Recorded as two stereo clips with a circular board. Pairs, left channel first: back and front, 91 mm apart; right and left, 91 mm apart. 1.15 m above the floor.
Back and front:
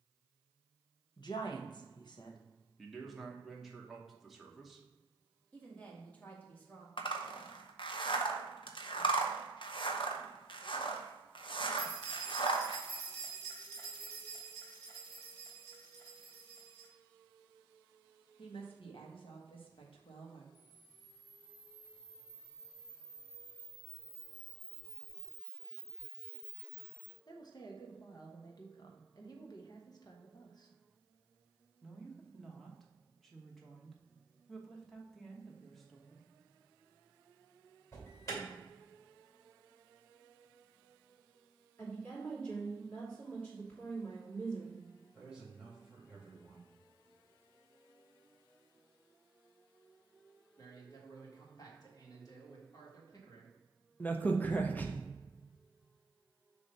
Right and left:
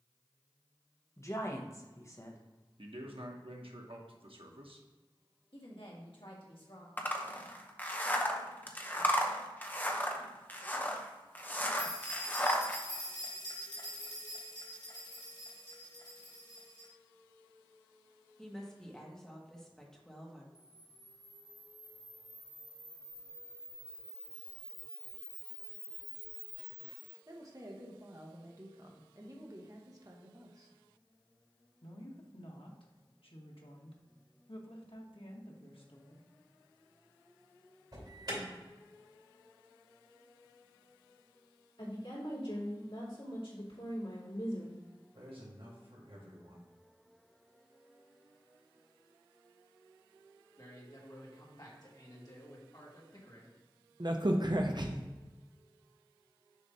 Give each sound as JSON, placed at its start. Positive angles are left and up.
{"t": 1.2, "sound": "a woman speaking", "azimuth_deg": -145, "distance_m": 0.9}
{"t": 2.8, "sound": "a man speaking", "azimuth_deg": 90, "distance_m": 0.9}
{"t": 5.5, "sound": "a woman speaking", "azimuth_deg": -105, "distance_m": 1.6}
{"t": 7.0, "sound": "a zipper", "azimuth_deg": -160, "distance_m": 0.7}
{"t": 11.8, "sound": "keys jangling", "azimuth_deg": -125, "distance_m": 2.5}
{"t": 18.4, "sound": "a woman speaking", "azimuth_deg": -175, "distance_m": 1.1}
{"t": 20.6, "sound": "a camera shutter", "azimuth_deg": 40, "distance_m": 0.6}
{"t": 27.3, "sound": "a woman speaking", "azimuth_deg": 140, "distance_m": 0.9}
{"t": 31.8, "sound": "a woman speaking", "azimuth_deg": -95, "distance_m": 1.2}
{"t": 37.9, "sound": "an alarm", "azimuth_deg": 125, "distance_m": 2.5}
{"t": 41.8, "sound": "a woman speaking", "azimuth_deg": -105, "distance_m": 2.5}
{"t": 45.1, "sound": "a man speaking", "azimuth_deg": 80, "distance_m": 1.8}
{"t": 50.6, "sound": "a man speaking", "azimuth_deg": -135, "distance_m": 1.7}
{"t": 54.0, "sound": "a crack", "azimuth_deg": 110, "distance_m": 0.5}